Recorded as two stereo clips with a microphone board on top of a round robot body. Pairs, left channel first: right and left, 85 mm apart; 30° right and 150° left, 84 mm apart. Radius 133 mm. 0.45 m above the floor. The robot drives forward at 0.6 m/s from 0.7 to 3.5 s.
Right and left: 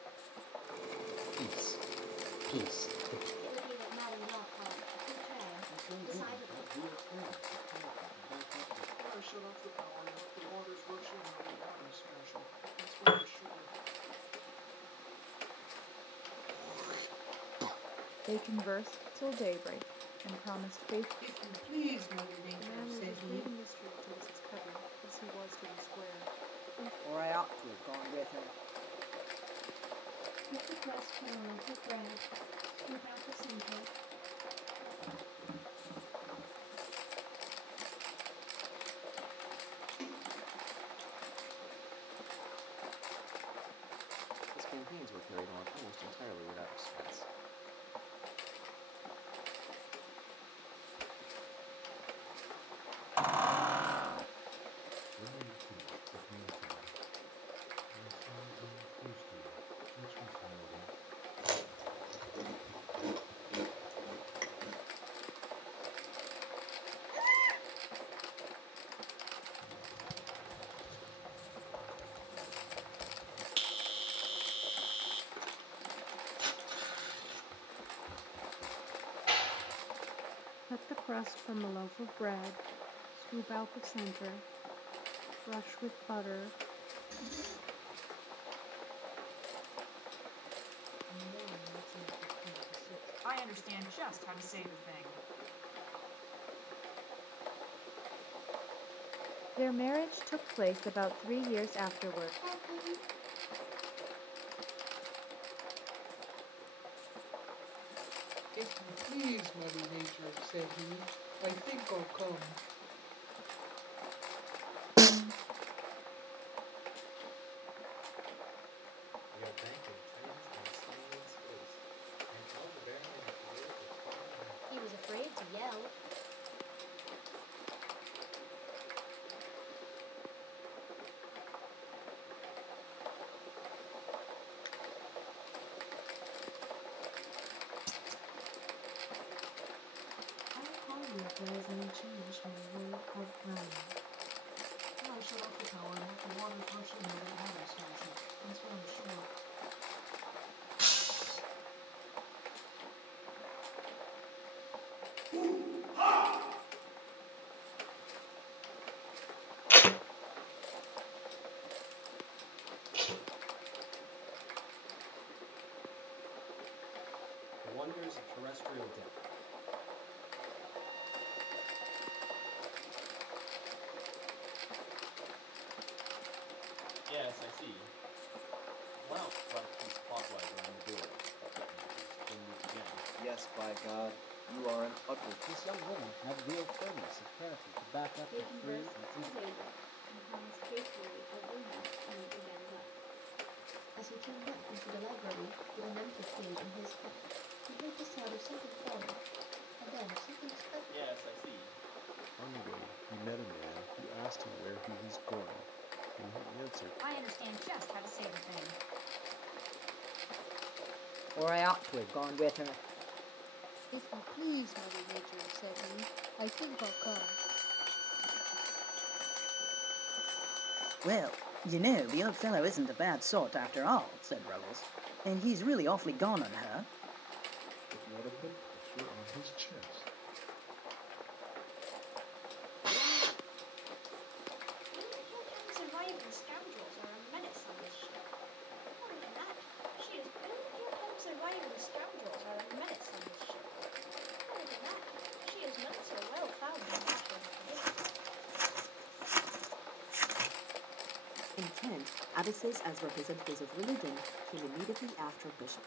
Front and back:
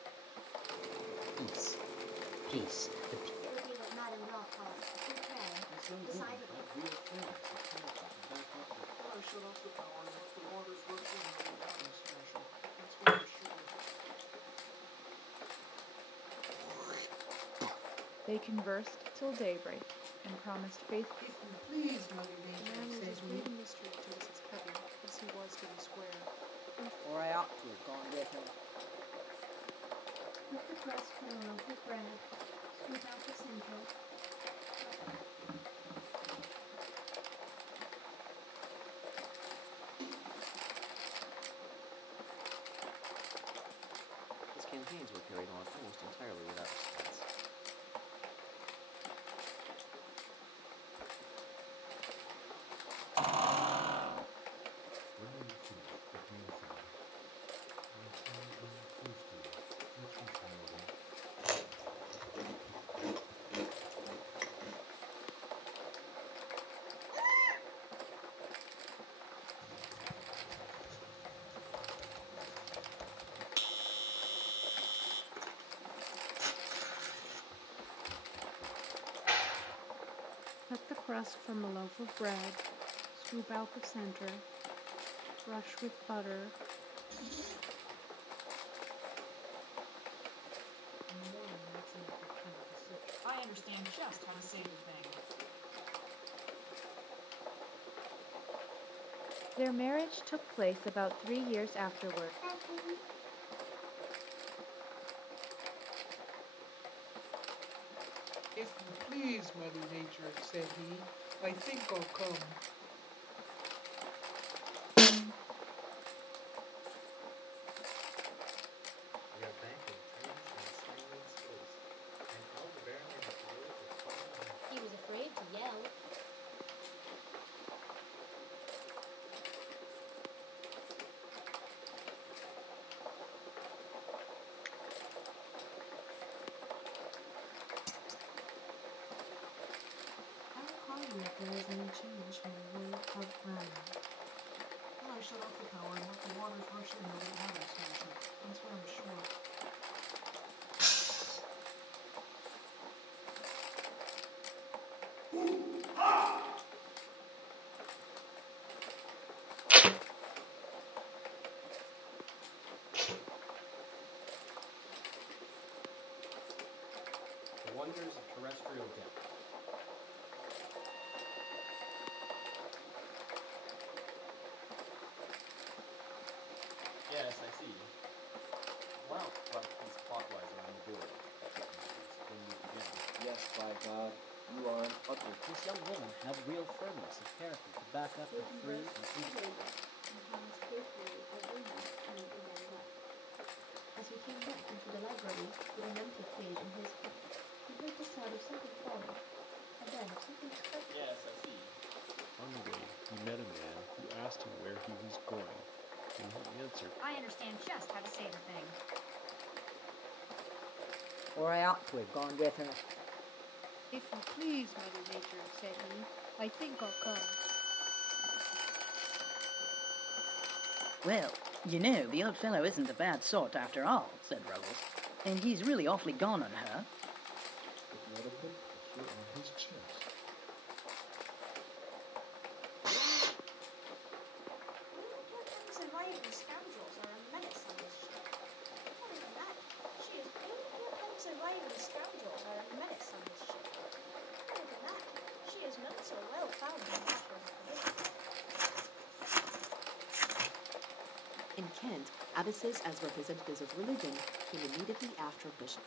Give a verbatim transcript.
Peace. Peace. Maybe that Madame Jacques took care and decided that... Well, I shut off the power and let the waters work in the balance station. That's what I should. They conversed till daybreak and promised faithfully. If you please, my lady, the man was as reading the street to Missus Cuddy as he was to the square. Or I ought to have gone with her. Mister Press fell on with bread, without the center. His campaigns were carried on almost entirely without expense. Cut the crust from a loaf of bread, scoop out the center, brush with butter, I understand just how to say the thing. Their marriage took place about three years afterward. If you please, Mother Nature, said he, I think I'll come. We are back in Friends and Silence Coast, and all the Baron and Howard were falling out. He was afraid to yell. There is no change in the way of running. Well, I shut off the power and let the waters rush in over the water station and swim ashore. The Wonders of Terrestrial Death. Yes, I see. Wow, quite a piece plot-wise around the board. Then we begin. Yes, by God, you are an ugly. This young woman had real firmness of character to back up her free and independent. And promised faithfully every night to meet again there. As he came back into the library with an empty page in his hand, he heard the sound of something falling, and then of something striking. Yes, I see. On the way, he met a man who asked him where he was going. And he answered, I understand just how to say the thing. Or I ought to have gone with her. If you please, Mother Nature, said he, I think I'll come. Well, you know, the old fellow isn't a bad sort after all, said Ruggles. And he's really awfully gone on her. What a big picture on his chest. Scoundrels are a menace on this ship. More than that, she is Pim's arriving scoundrels are a menace on this ship. More than that, she is none so well found in water and tradition. In Kent, abbesses as representatives of religion came immediately after bishops.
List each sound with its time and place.
1.4 s a man speaking: 75° right, 1.4 m; by 3.3 s 125° right, 1.6 m
3.4 s a woman speaking: 70° left, 8 m
5.7 s a man speaking: 60° left, 9.5 m
9.0 s a woman speaking: 80° left, 5 m
13.1 s a piano: 120° right, 0.8 m
16.5 s throat clearing: 115° left, 0.8 m
18.3 s a woman speaking: 105° right, 0.9 m
21.2 s a woman speaking: 90° left, 6.5 m
22.6 s a woman speaking: 130° right, 1.2 m
27.0 s a woman speaking: 120° left, 0.9 m
30.5 s a woman speaking: 55° left, 8 m
35.0 s tapping: 85° left, 1.4 m
40.0 s a splash: 175° left, 1.7 m
44.5 s a man speaking: 70° left, 1.4 m
51.0 s a squeak: 160° left, 1.1 m
55.2 s a man speaking: 90° left, 6.5 m
61.4 s chewing: 70° left, 3.5 m
67.1 s a baby crying: 105° left, 3.5 m
69.6 s writing: 115° right, 0.9 m
73.6 s a bell: 90° left, 1.3 m
75.3 s tearing paper: 100° left, 2 m
77.5 s running footsteps: 60° left, 4 m; by 79.1 s 50° left, 6 m
79.3 s a clap: 75° left, 8 m
80.7 s a woman speaking: 130° right, 0.8 m
87.0 s a zipper: 155° left, 3 m
91.1 s a woman speaking: 50° left, 7 m
93.2 s a woman speaking: 155° left, 4 m
99.6 s a woman speaking: 85° right, 0.8 m
102.4 s a child speaking: 55° left, 5.5 m
108.6 s a woman speaking: 65° left, 2 m
115.0 s a snare drum: 50° left, 0.8 m
119.3 s a man speaking: 75° left, 8.5 m
124.7 s a woman speaking: 145° left, 3 m
134.7 s a finger snap: 110° right, 1.7 m
137.9 s scissors: 65° left, 9.5 m
140.6 s a woman speaking: 60° left, 7.5 m
145.0 s a woman speaking: 50° left, 4 m
150.8 s breaking glass: 75° left, 9 m
155.3 s a shout: 80° left, 5.5 m
159.7 s tape being pulled: 145° right, 0.7 m
162.9 s tape being pulled: 70° left, 6.5 m
167.6 s a man speaking: 75° left, 3 m
170.7 s a trumpet: 55° left, 5.5 m
177.1 s a man speaking: 90° left, 4 m
183.2 s a man speaking: 175° left, 1.9 m
185.5 s a man speaking: 105° right, 1.1 m
188.3 s a woman speaking: 95° left, 5.5 m
194.0 s a woman speaking: 40° left, 3 m
200.9 s a man speaking: 120° left, 4.5 m
202.4 s a man speaking: 95° right, 0.8 m
207.0 s a woman speaking: 50° left, 3 m
211.4 s a woman speaking: 25° right, 0.8 m
213.9 s a woman speaking: 105° right, 0.9 m
216.8 s a violin: 75° left, 5.5 m
221.0 s a man speaking: 85° left, 0.8 m
227.9 s a man speaking: 165° left, 2.5 m
232.8 s a drill: 105° left, 3 m
234.9 s a woman speaking: 95° left, 6 m
240.4 s a woman speaking: 105° left, 3.5 m
246.8 s scissors: 120° left, 1.2 m
251.6 s a woman speaking: 65° left, 1.3 m